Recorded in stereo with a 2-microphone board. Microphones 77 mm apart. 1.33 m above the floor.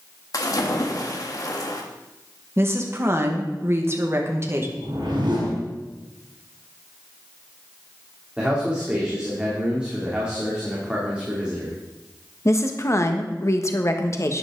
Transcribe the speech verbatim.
Missus Prime reads her recantation. The house was spacious and had rooms for the house serfs and apartments for visitors. Missus Prime reads her recantation.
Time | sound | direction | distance
0.3 | a splash | 50° left (ahead or behind) | 1.5 m
2.6 | a woman speaking | 35° right (ahead or behind) | 1.6 m
4.8 | a whoosh | 80° right | 4 m
8.4 | a man speaking | 15° right (ahead or behind) | 3 m
12.4 | a woman speaking | 40° left (ahead or behind) | 1.2 m